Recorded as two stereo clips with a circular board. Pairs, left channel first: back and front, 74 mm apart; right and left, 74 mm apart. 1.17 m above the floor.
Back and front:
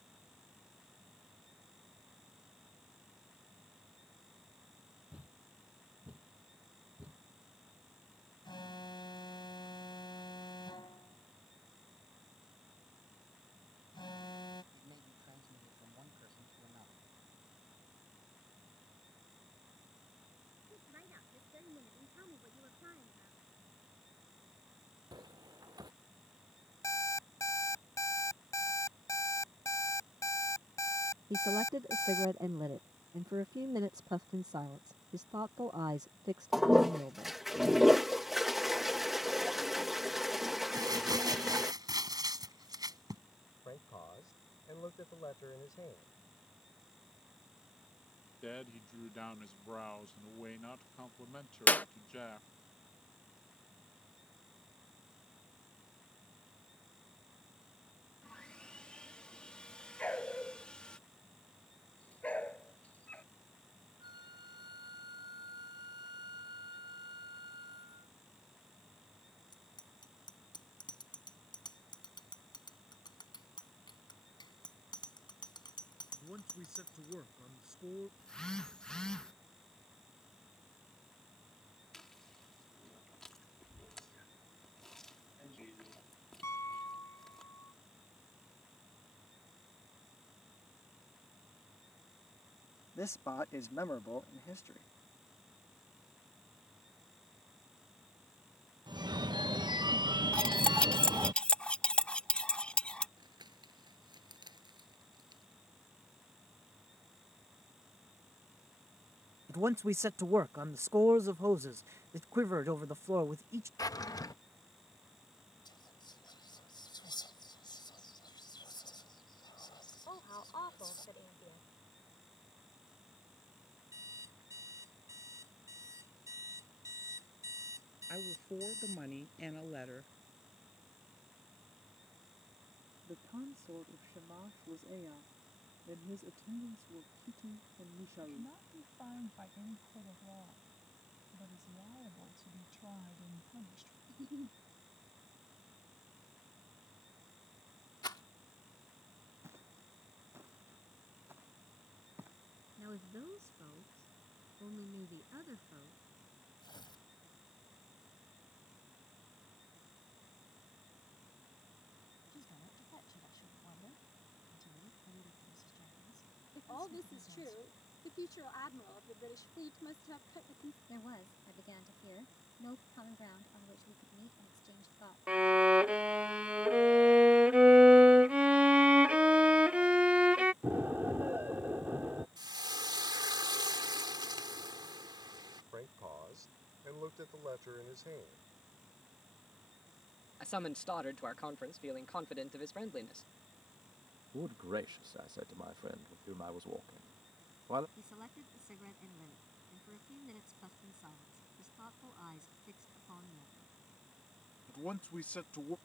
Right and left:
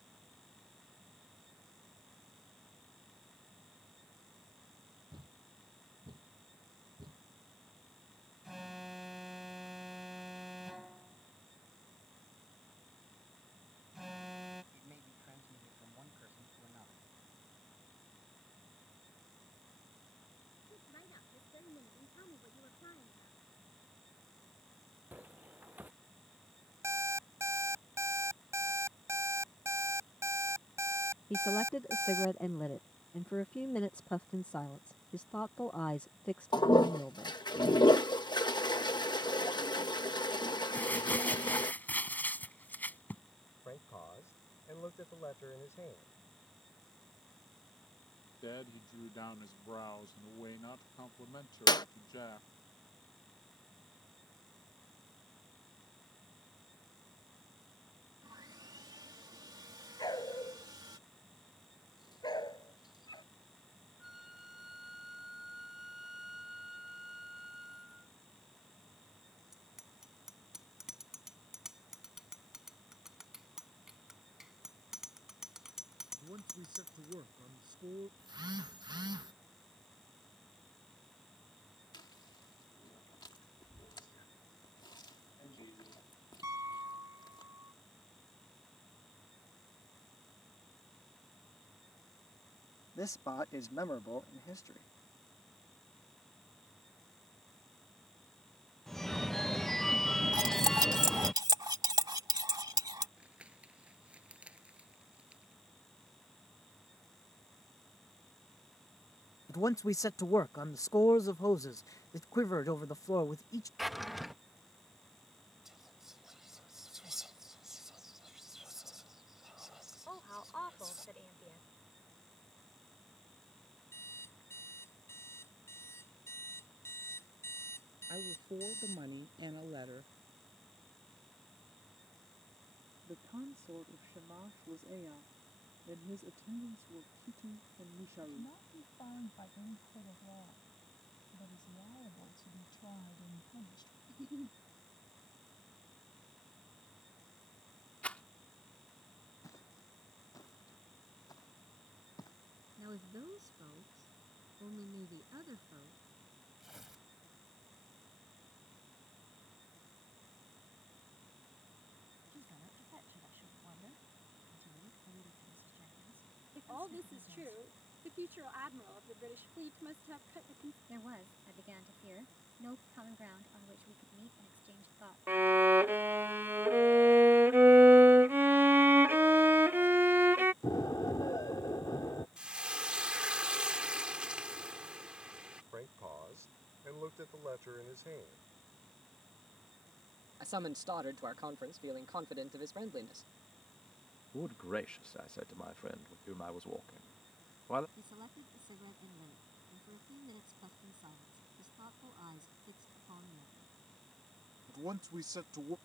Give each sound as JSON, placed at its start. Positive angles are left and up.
{"t": 5.1, "sound": "a thud", "azimuth_deg": 75}
{"t": 8.4, "sound": "an alarm", "azimuth_deg": 175}
{"t": 14.7, "sound": "a man speaking", "azimuth_deg": 25}
{"t": 20.7, "sound": "a woman speaking", "azimuth_deg": -60}
{"t": 25.1, "sound": "footsteps", "azimuth_deg": 25}
{"t": 26.8, "sound": "an alarm clock", "azimuth_deg": 140}
{"t": 31.3, "sound": "a woman speaking", "azimuth_deg": -20}
{"t": 36.5, "sound": "a toilet flushing", "azimuth_deg": -85}
{"t": 40.7, "sound": "crumpling", "azimuth_deg": -25}
{"t": 43.6, "sound": "a man speaking", "azimuth_deg": -140}
{"t": 48.4, "sound": "a man speaking", "azimuth_deg": -100}
{"t": 51.7, "sound": "a clap", "azimuth_deg": -110}
{"t": 58.2, "sound": "sawing", "azimuth_deg": 105}
{"t": 60.0, "sound": "a dog barking", "azimuth_deg": -105}
{"t": 64.0, "sound": "a flute", "azimuth_deg": 5}
{"t": 69.5, "sound": "a bicycle bell", "azimuth_deg": 175}
{"t": 76.1, "sound": "a man speaking", "azimuth_deg": 85}
{"t": 78.2, "sound": "a phone buzzing", "azimuth_deg": 100}
{"t": 81.9, "sound": "chewing", "azimuth_deg": -95}
{"t": 86.4, "sound": "a piano", "azimuth_deg": 135}
{"t": 93.0, "sound": "a man speaking", "azimuth_deg": -130}
{"t": 98.9, "sound": "a phone ringing", "azimuth_deg": -5}
{"t": 100.3, "sound": "cutlery clinking", "azimuth_deg": 110}
{"t": 103.2, "sound": "crumpling", "azimuth_deg": 15}
{"t": 109.5, "sound": "a man speaking", "azimuth_deg": -50}
{"t": 113.8, "sound": "a drawer", "azimuth_deg": 180}
{"t": 115.7, "sound": "whispering", "azimuth_deg": 175}
{"t": 120.1, "sound": "a woman speaking", "azimuth_deg": -170}
{"t": 123.9, "sound": "an alarm clock", "azimuth_deg": -40}
{"t": 128.1, "sound": "a woman speaking", "azimuth_deg": 95}
{"t": 133.1, "sound": "a woman speaking", "azimuth_deg": 45}
{"t": 138.2, "sound": "a woman speaking", "azimuth_deg": -85}
{"t": 144.1, "sound": "a giggle", "azimuth_deg": 10}
{"t": 148.0, "sound": "a rattle", "azimuth_deg": -160}
{"t": 149.4, "sound": "footsteps", "azimuth_deg": -50}
{"t": 152.8, "sound": "a woman speaking", "azimuth_deg": 55}
{"t": 156.6, "sound": "tearing paper", "azimuth_deg": 175}
{"t": 162.3, "sound": "a woman speaking", "azimuth_deg": 150}
{"t": 166.6, "sound": "a woman speaking", "azimuth_deg": 150}
{"t": 170.9, "sound": "a woman speaking", "azimuth_deg": 155}
{"t": 175.3, "sound": "a violin", "azimuth_deg": 60}
{"t": 180.6, "sound": "an explosion", "azimuth_deg": -60}
{"t": 182.4, "sound": "frying", "azimuth_deg": 15}
{"t": 185.7, "sound": "a man speaking", "azimuth_deg": 40}
{"t": 190.4, "sound": "a man speaking", "azimuth_deg": 105}
{"t": 194.3, "sound": "a man speaking", "azimuth_deg": -15}
{"t": 198.0, "sound": "a woman speaking", "azimuth_deg": 85}
{"t": 204.7, "sound": "a man speaking", "azimuth_deg": 110}